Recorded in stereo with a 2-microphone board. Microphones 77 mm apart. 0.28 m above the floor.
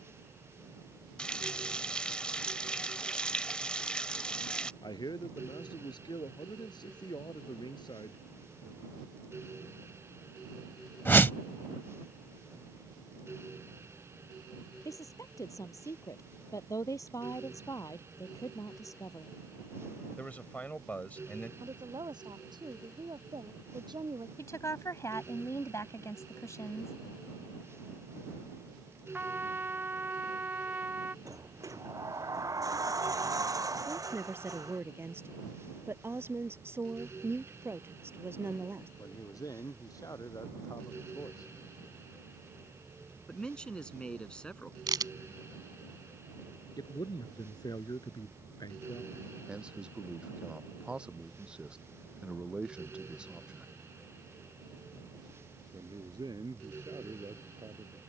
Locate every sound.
1.2 s a running tap: 10° left (ahead or behind)
4.8 s a man speaking: 75° left (ahead or behind)
11.1 s a whoosh: 30° left (ahead or behind)
14.8 s a woman speaking: 45° left (ahead or behind)
20.2 s a man speaking: 20° left (ahead or behind)
21.6 s a woman speaking: 75° right (ahead or behind)
24.4 s a woman speaking: 40° left (ahead or behind)
29.1 s a trumpet: 25° right (ahead or behind)
31.2 s a sliding door: 50° right (ahead or behind)
33.9 s a woman speaking: 30° right (ahead or behind)
39.0 s a man speaking: 50° left (ahead or behind)
43.3 s a man speaking: 10° left (ahead or behind)
44.9 s a crack: 65° right (ahead or behind)
46.8 s a man speaking: 60° left (ahead or behind)
49.5 s a man speaking: 15° right (ahead or behind)
55.7 s a man speaking: 70° right (ahead or behind)